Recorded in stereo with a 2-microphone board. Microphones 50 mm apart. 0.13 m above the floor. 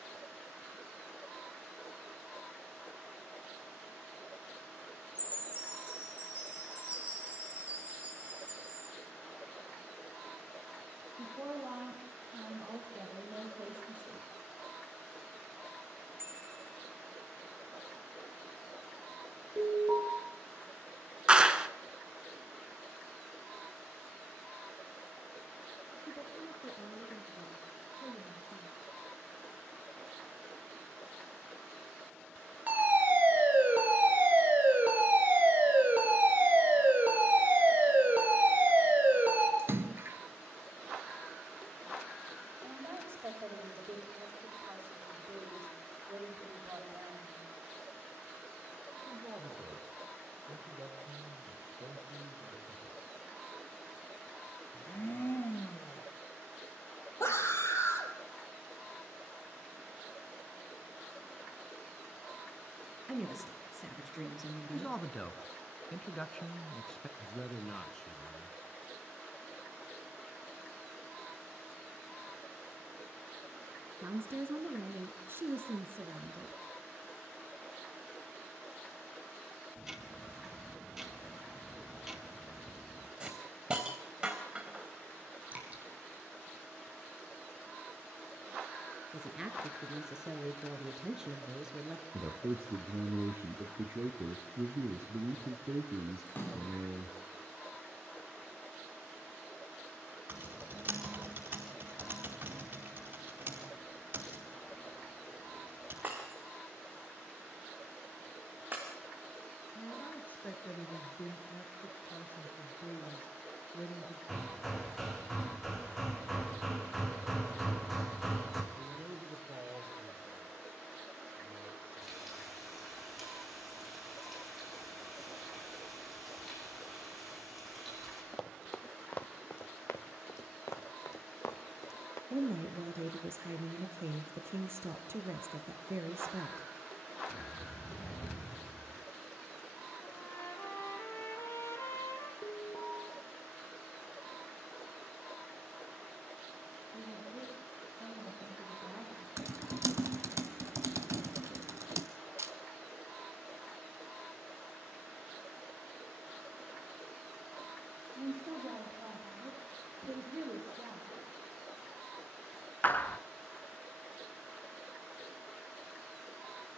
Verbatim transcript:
Before long, I'm okay, no place to sleep. Especially in the big hectic houses with babies waiting to be brought around. It's a normal birth. Introduction, expenses, arithmetic. I knew the stuff with savage dreams and made Here's all the dope. Introduction, expenses. I'd rather not, Sugar. Downstairs on the landing, she was soon surrounded. It was an act which would necessarily draw the attention of those who had left. The first examination of the Joker reveals beneath his draperies a... Expect that it has been active parsing for days, waiting to... So whatever the fog is there, I'm not seeing it. One night while David was hiding in a cave, the king stopped to rest at that very spot. It was late. Someone came to the dragon. I'm so glad I thought about it. It was really sad.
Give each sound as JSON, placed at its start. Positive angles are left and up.
{"t": 5.2, "sound": "a chime", "side_deg": -30, "distance_m": 5.5}
{"t": 11.2, "sound": "a woman speaking", "side_deg": -35, "distance_m": 4.0}
{"t": 16.2, "sound": "a bicycle bell", "side_deg": -50, "distance_m": 5.5}
{"t": 19.6, "sound": "an alarm", "side_deg": -30, "distance_m": 8.0}
{"t": 21.3, "sound": "a clap", "side_deg": -20, "distance_m": 1.2}
{"t": 26.1, "sound": "a woman speaking", "side_deg": 30, "distance_m": 2.5}
{"t": 32.7, "sound": "a fire alarm", "side_deg": -35, "distance_m": 3.5}
{"t": 39.6, "sound": "a splash", "side_deg": -55, "distance_m": 1.0}
{"t": 42.6, "sound": "a woman speaking", "side_deg": -55, "distance_m": 6.5}
{"t": 49.1, "sound": "a man speaking", "side_deg": -70, "distance_m": 4.5}
{"t": 54.7, "sound": "a blender", "side_deg": 45, "distance_m": 2.5}
{"t": 57.2, "sound": "a scream", "side_deg": 70, "distance_m": 4.5}
{"t": 63.1, "sound": "a woman speaking", "side_deg": -5, "distance_m": 2.0}
{"t": 64.7, "sound": "a man speaking", "side_deg": 15, "distance_m": 1.0}
{"t": 67.2, "sound": "a man speaking", "side_deg": 15, "distance_m": 1.4}
{"t": 74.0, "sound": "a woman speaking", "side_deg": -50, "distance_m": 1.8}
{"t": 79.8, "sound": "ticking", "side_deg": -5, "distance_m": 1.7}
{"t": 83.2, "sound": "a hiss", "side_deg": -20, "distance_m": 3.5}
{"t": 85.5, "sound": "dripping", "side_deg": -30, "distance_m": 4.0}
{"t": 89.1, "sound": "a woman speaking", "side_deg": -15, "distance_m": 1.8}
{"t": 92.1, "sound": "a man speaking", "side_deg": -50, "distance_m": 1.8}
{"t": 96.3, "sound": "a splash", "side_deg": 35, "distance_m": 6.5}
{"t": 100.3, "sound": "typing on a keyboard", "side_deg": -45, "distance_m": 4.5}
{"t": 106.0, "sound": "breaking glass", "side_deg": -40, "distance_m": 5.0}
{"t": 109.8, "sound": "a woman speaking", "side_deg": 35, "distance_m": 2.0}
{"t": 114.3, "sound": "hammering", "side_deg": 0, "distance_m": 3.0}
{"t": 118.7, "sound": "a man speaking", "side_deg": -45, "distance_m": 3.5}
{"t": 122.0, "sound": "frying", "side_deg": -5, "distance_m": 7.0}
{"t": 128.3, "sound": "running footsteps", "side_deg": 5, "distance_m": 1.4}
{"t": 132.3, "sound": "a woman speaking", "side_deg": -60, "distance_m": 2.0}
{"t": 137.3, "sound": "a whoosh", "side_deg": 60, "distance_m": 5.0}
{"t": 140.0, "sound": "a trumpet", "side_deg": 65, "distance_m": 3.5}
{"t": 142.4, "sound": "an alarm", "side_deg": 55, "distance_m": 4.0}
{"t": 146.9, "sound": "a woman speaking", "side_deg": -10, "distance_m": 8.5}
{"t": 149.4, "sound": "typing on a keyboard", "side_deg": -75, "distance_m": 1.1}
{"t": 152.4, "sound": "a camera shutter", "side_deg": -60, "distance_m": 0.9}
{"t": 158.2, "sound": "a woman speaking", "side_deg": -60, "distance_m": 5.5}
{"t": 162.8, "sound": "a clap", "side_deg": 40, "distance_m": 1.1}